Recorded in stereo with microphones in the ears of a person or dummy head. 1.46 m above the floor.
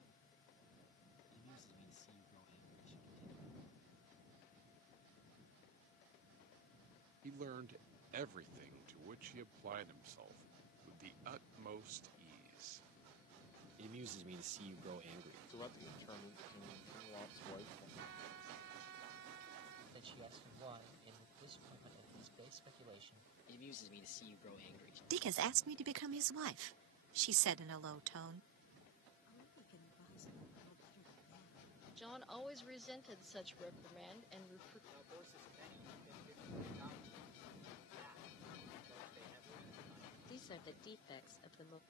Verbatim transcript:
It amuses me to see you grow angry as you continue. He learned everything to which he applied himself with the utmost ease. It amuses me to see you grow angry. So what the attorney in Lot's wife? Then she asked him why, and with disappointment at his base speculation. It amuses me to see you grow angry. Dick has asked me to become his wife, she said in a low tone. John always resented such reprimand and reproved. These are the defects of the most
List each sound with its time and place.
1.3 s a man speaking: 40° left (ahead or behind)
7.2 s a man speaking: 45° right (ahead or behind)
13.8 s a man speaking: 40° right (ahead or behind)
15.5 s a man speaking: 20° left (ahead or behind)
18.0 s a trumpet: 60° right (ahead or behind)
19.9 s a man speaking: 25° right (ahead or behind)
23.5 s a man speaking: 45° left (ahead or behind)
25.1 s a woman speaking: 65° right (ahead or behind)
29.3 s a woman speaking: 65° left (ahead or behind)
32.0 s a woman speaking: centre (ahead or behind)
34.9 s a man speaking: 10° right (ahead or behind)
40.3 s a woman speaking: 30° left (ahead or behind)